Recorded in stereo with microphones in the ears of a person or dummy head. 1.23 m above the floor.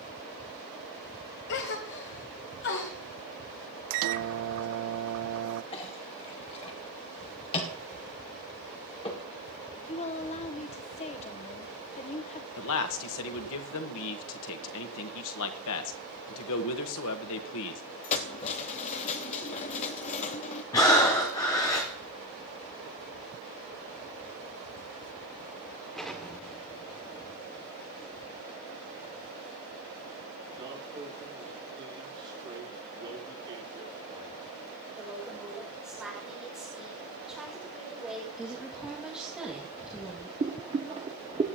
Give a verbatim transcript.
At last, he said he would give them leave to take to anything each liked best, and to go whithersoever they pleased. Does it require much study to learn?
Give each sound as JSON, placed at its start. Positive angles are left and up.
{"t": 1.5, "sound": "a gasp", "side_deg": 45, "distance_m": 1.4}
{"t": 3.9, "sound": "a microwave", "side_deg": -75, "distance_m": 0.5}
{"t": 5.7, "sound": "a clink", "side_deg": 30, "distance_m": 2.0}
{"t": 9.9, "sound": "a woman speaking", "side_deg": 30, "distance_m": 0.9}
{"t": 12.6, "sound": "a man speaking", "side_deg": 70, "distance_m": 1.4}
{"t": 18.0, "sound": "keys jangling", "side_deg": 35, "distance_m": 1.0}
{"t": 20.7, "sound": "breathing", "side_deg": 15, "distance_m": 0.9}
{"t": 25.9, "sound": "an explosion", "side_deg": 5, "distance_m": 1.9}
{"t": 30.6, "sound": "a man speaking", "side_deg": -25, "distance_m": 10.0}
{"t": 35.0, "sound": "a woman speaking", "side_deg": 0, "distance_m": 5.5}
{"t": 38.4, "sound": "a woman speaking", "side_deg": -5, "distance_m": 1.9}
{"t": 40.4, "sound": "boiling", "side_deg": -25, "distance_m": 1.3}